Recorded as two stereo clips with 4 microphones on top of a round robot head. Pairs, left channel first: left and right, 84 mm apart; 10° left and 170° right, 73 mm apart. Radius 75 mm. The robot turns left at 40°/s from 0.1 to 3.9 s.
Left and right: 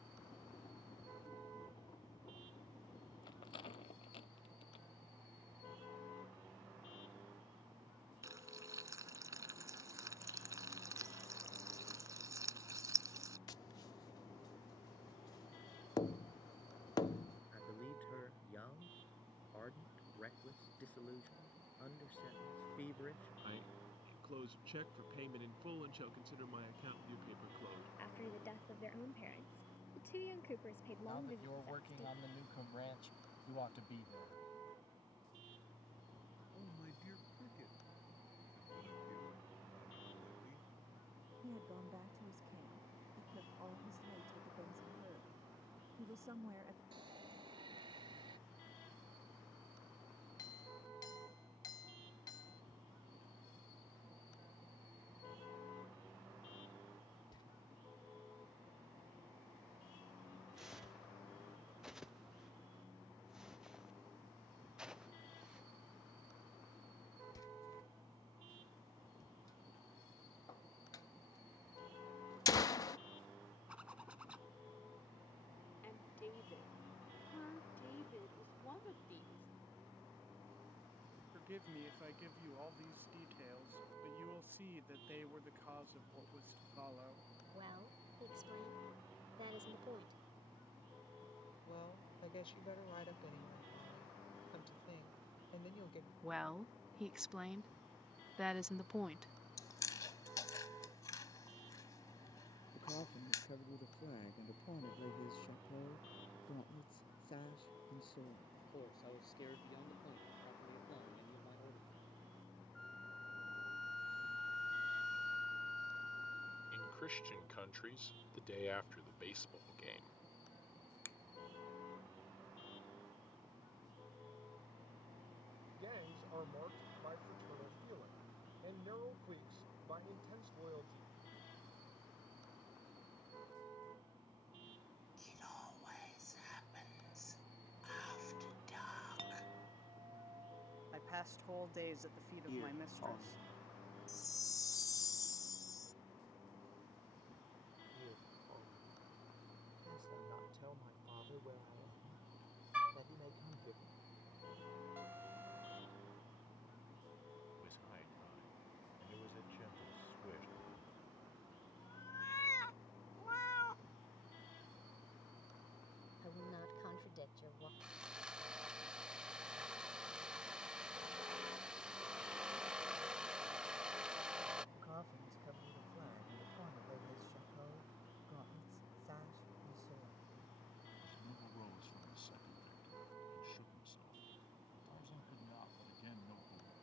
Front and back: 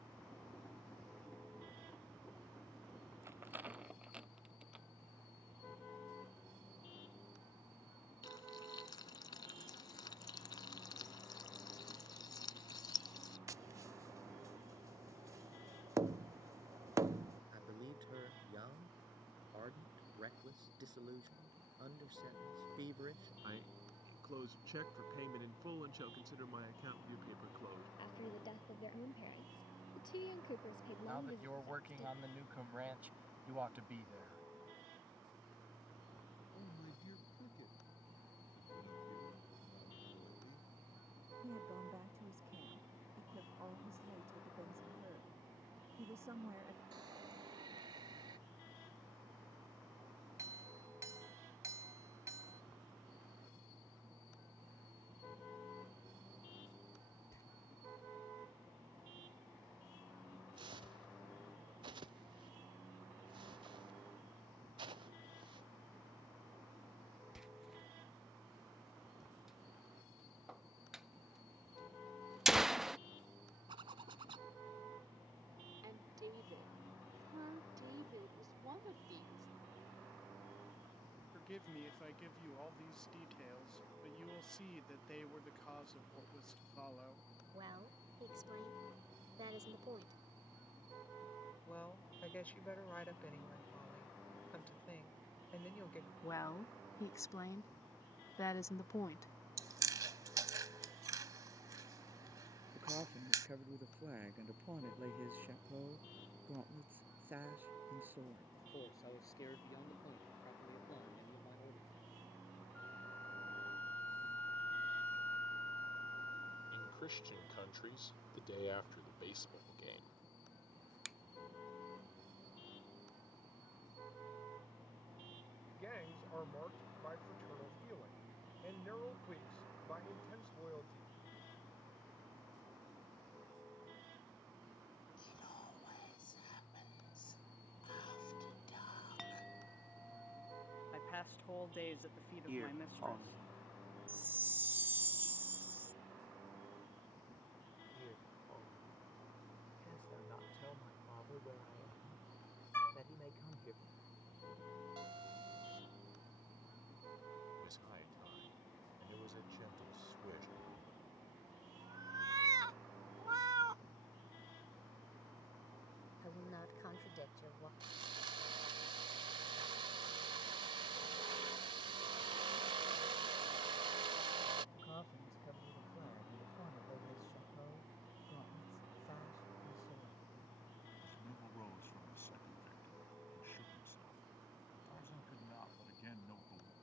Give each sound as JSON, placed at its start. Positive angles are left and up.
{"t": 3.2, "sound": "a rattle", "azimuth_deg": 140}
{"t": 8.2, "sound": "frying", "azimuth_deg": -40}
{"t": 13.5, "sound": "tapping", "azimuth_deg": 140}
{"t": 17.5, "sound": "a man speaking", "azimuth_deg": 165}
{"t": 23.4, "sound": "a man speaking", "azimuth_deg": -125}
{"t": 28.0, "sound": "a woman speaking", "azimuth_deg": 25}
{"t": 31.1, "sound": "a man speaking", "azimuth_deg": 120}
{"t": 36.5, "sound": "a man speaking", "azimuth_deg": 25}
{"t": 41.4, "sound": "a woman speaking", "azimuth_deg": -130}
{"t": 46.9, "sound": "a shout", "azimuth_deg": -130}
{"t": 50.4, "sound": "a clink", "azimuth_deg": 140}
{"t": 57.3, "sound": "a door slam", "azimuth_deg": 55}
{"t": 60.6, "sound": "footsteps", "azimuth_deg": -175}
{"t": 67.3, "sound": "a door slam", "azimuth_deg": 105}
{"t": 73.7, "sound": "a zipper", "azimuth_deg": -170}
{"t": 75.8, "sound": "a woman speaking", "azimuth_deg": 160}
{"t": 81.3, "sound": "a man speaking", "azimuth_deg": -60}
{"t": 87.5, "sound": "a woman speaking", "azimuth_deg": -130}
{"t": 91.7, "sound": "a woman speaking", "azimuth_deg": 80}
{"t": 96.2, "sound": "a woman speaking", "azimuth_deg": -10}
{"t": 99.6, "sound": "chewing", "azimuth_deg": 150}
{"t": 102.8, "sound": "a woman speaking", "azimuth_deg": 125}
{"t": 108.5, "sound": "a man speaking", "azimuth_deg": 50}
{"t": 112.8, "sound": "a flute", "azimuth_deg": 10}
{"t": 116.7, "sound": "a man speaking", "azimuth_deg": 15}
{"t": 121.0, "sound": "a finger snap", "azimuth_deg": 100}
{"t": 125.8, "sound": "a man speaking", "azimuth_deg": -70}
{"t": 135.2, "sound": "whispering", "azimuth_deg": 0}
{"t": 139.2, "sound": "a clink", "azimuth_deg": -85}
{"t": 140.9, "sound": "a man speaking", "azimuth_deg": -50}
{"t": 142.5, "sound": "a man speaking", "azimuth_deg": 125}
{"t": 144.1, "sound": "a chime", "azimuth_deg": 130}
{"t": 147.9, "sound": "a man speaking", "azimuth_deg": -65}
{"t": 152.7, "sound": "a flute", "azimuth_deg": -25}
{"t": 155.0, "sound": "an alarm", "azimuth_deg": -160}
{"t": 157.6, "sound": "a man speaking", "azimuth_deg": 160}
{"t": 160.6, "sound": "a cat meowing", "azimuth_deg": 155}
{"t": 166.2, "sound": "a woman speaking", "azimuth_deg": 55}
{"t": 167.8, "sound": "sawing", "azimuth_deg": -175}
{"t": 174.8, "sound": "a woman speaking", "azimuth_deg": -45}
{"t": 181.0, "sound": "a man speaking", "azimuth_deg": 65}